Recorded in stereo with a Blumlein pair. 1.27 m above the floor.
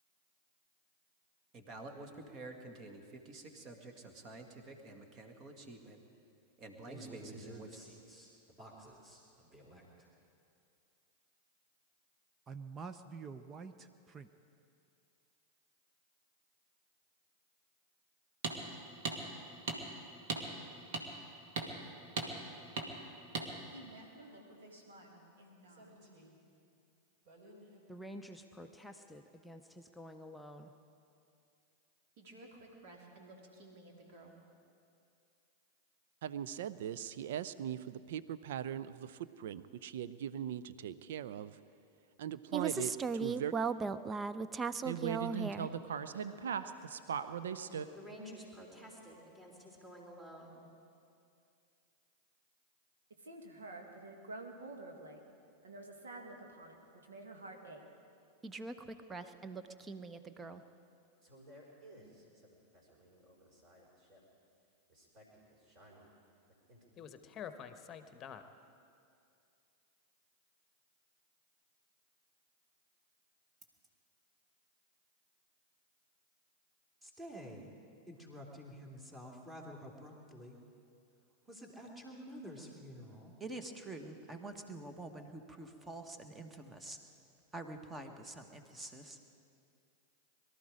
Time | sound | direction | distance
1.5 | a man speaking | 30° right | 1.9 m
6.9 | a man speaking | 20° right | 3 m
12.5 | a man speaking | 20° right | 0.6 m
18.4 | hammering | 50° right | 1.9 m
23.7 | a woman speaking | 65° right | 3.5 m
25.7 | a woman speaking | 45° right | 5 m
27.9 | a woman speaking | 5° left | 0.7 m
32.2 | a woman speaking | 50° right | 3 m
36.2 | a woman speaking | 55° right | 0.5 m
42.5 | a woman speaking | 20° right | 0.5 m
44.9 | a woman speaking | 65° right | 0.6 m
48.0 | a woman speaking | 15° right | 3.5 m
53.1 | a woman speaking | 70° right | 1.9 m
58.4 | a woman speaking | 15° right | 0.9 m
61.2 | a man speaking | 40° right | 4.5 m
67.0 | a man speaking | 25° left | 1.1 m
73.6 | scissors | 20° right | 1.5 m
77.0 | a woman speaking | 15° right | 3 m
83.4 | a woman speaking | 10° right | 1.5 m